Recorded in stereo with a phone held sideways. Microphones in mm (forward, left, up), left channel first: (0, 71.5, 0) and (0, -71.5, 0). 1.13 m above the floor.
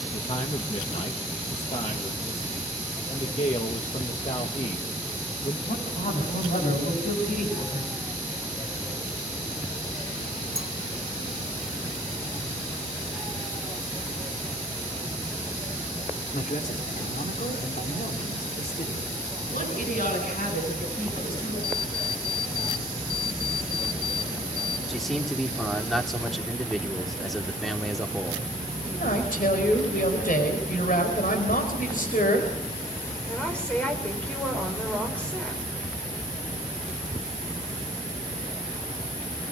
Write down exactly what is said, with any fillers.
The time was midnight, the sky was misty, and the gale was from the southeast. When My dress is economical and my more fastidious. What idiotic habit of your people is to She seemed to be fond not so much of individuals as of the family as a whole. I tell you the other day, Peter Rabbit, that I'm not to be disturbed. And I say I think you are on the wrong scent.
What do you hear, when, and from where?
0.1 s a man speaking: 50° left (ahead or behind), 1.5 m
5.7 s a man speaking: 70° left (ahead or behind), 8 m
10.6 s a clink: 25° right (ahead or behind), 3.5 m
16.3 s a man speaking: 80° left, 3.5 m
19.5 s a woman speaking: 90° left, 10 m
21.6 s an alarm clock: 70° right (ahead or behind), 2.0 m
24.9 s a man speaking: centre (ahead or behind), 2.5 m
28.8 s a man speaking: 75° left (ahead or behind), 4 m
33.3 s a woman speaking: 10° left (ahead or behind), 5 m